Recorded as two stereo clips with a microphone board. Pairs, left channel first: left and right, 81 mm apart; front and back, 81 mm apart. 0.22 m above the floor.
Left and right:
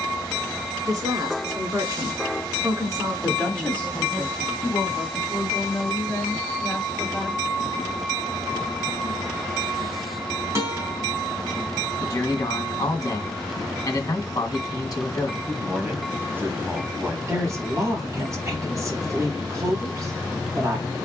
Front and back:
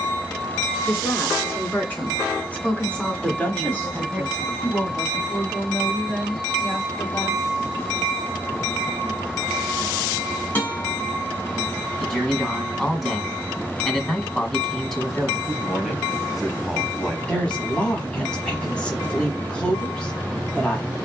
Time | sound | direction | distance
0.8 | a woman speaking | 55° right | 3 m
3.2 | a woman speaking | 35° left | 1.6 m
4.6 | a woman speaking | 35° left | 1.4 m
10.6 | a guitar | 60° right | 2 m
12.0 | a man speaking | 80° left | 1.4 m
15.5 | a man speaking | 95° right | 1.1 m
17.3 | a woman speaking | 75° right | 1.2 m